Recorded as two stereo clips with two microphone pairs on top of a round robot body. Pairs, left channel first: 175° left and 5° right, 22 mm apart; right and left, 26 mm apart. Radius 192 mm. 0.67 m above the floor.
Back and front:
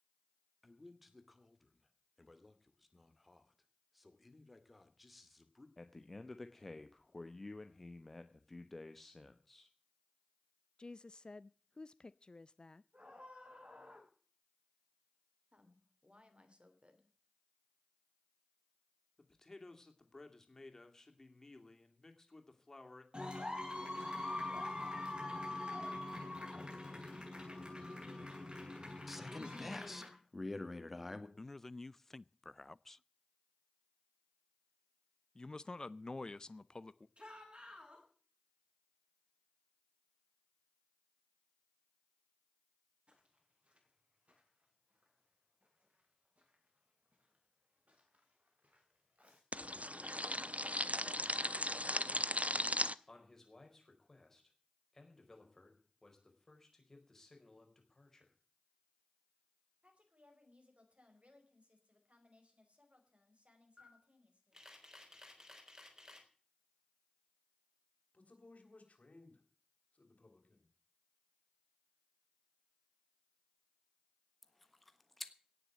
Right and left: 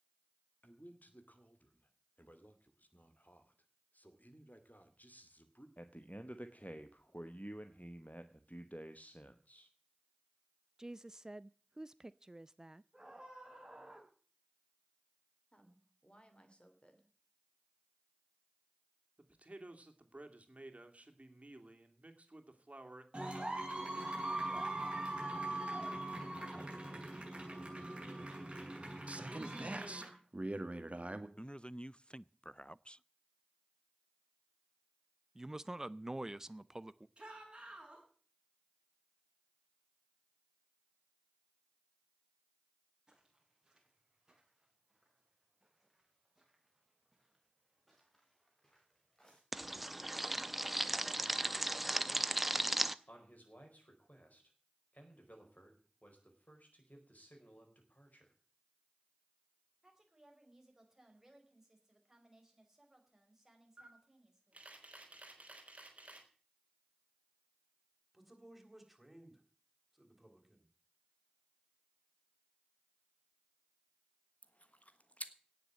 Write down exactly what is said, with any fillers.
I went to the cauldron, and by luck it was not hot, so in it I got just as a brute at the end of the cape where you and he met a few days since. Jesus said, "Whose picture is that?" Um, why am I so good? The potatoes that the bread is made of should be mealy and mixed with the flour. Second best, reiterated I. Sooner than you think, perhaps. You must not annoy us on the public... Come on! On his wife's request, Anna de Villefort was the first to give the signal of departure. Practically every musical tone really consists of a combination of several tones sounding simultaneously. But suppose you was trained, said the publican.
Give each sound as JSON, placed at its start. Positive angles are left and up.
{"t": 0.6, "sound": "a man speaking", "azimuth_deg": -90, "distance_m": 2.0}
{"t": 5.8, "sound": "a man speaking", "azimuth_deg": -100, "distance_m": 1.2}
{"t": 10.8, "sound": "a woman speaking", "azimuth_deg": 140, "distance_m": 0.6}
{"t": 12.9, "sound": "a scream", "azimuth_deg": 15, "distance_m": 7.5}
{"t": 15.5, "sound": "a woman speaking", "azimuth_deg": -40, "distance_m": 3.0}
{"t": 19.2, "sound": "a man speaking", "azimuth_deg": 110, "distance_m": 2.5}
{"t": 23.1, "sound": "a clap", "azimuth_deg": 40, "distance_m": 7.5}
{"t": 29.1, "sound": "a man speaking", "azimuth_deg": 80, "distance_m": 2.0}
{"t": 31.4, "sound": "a man speaking", "azimuth_deg": -115, "distance_m": 0.6}
{"t": 35.4, "sound": "a man speaking", "azimuth_deg": 140, "distance_m": 0.9}
{"t": 37.2, "sound": "a shout", "azimuth_deg": 40, "distance_m": 9.0}
{"t": 43.1, "sound": "footsteps", "azimuth_deg": 30, "distance_m": 9.0}
{"t": 49.5, "sound": "frying", "azimuth_deg": 10, "distance_m": 0.6}
{"t": 53.1, "sound": "a man speaking", "azimuth_deg": -110, "distance_m": 5.0}
{"t": 59.8, "sound": "a woman speaking", "azimuth_deg": 20, "distance_m": 5.0}
{"t": 63.8, "sound": "a camera shutter", "azimuth_deg": 60, "distance_m": 4.0}
{"t": 68.1, "sound": "a man speaking", "azimuth_deg": 175, "distance_m": 3.5}
{"t": 74.4, "sound": "chewing", "azimuth_deg": -100, "distance_m": 1.6}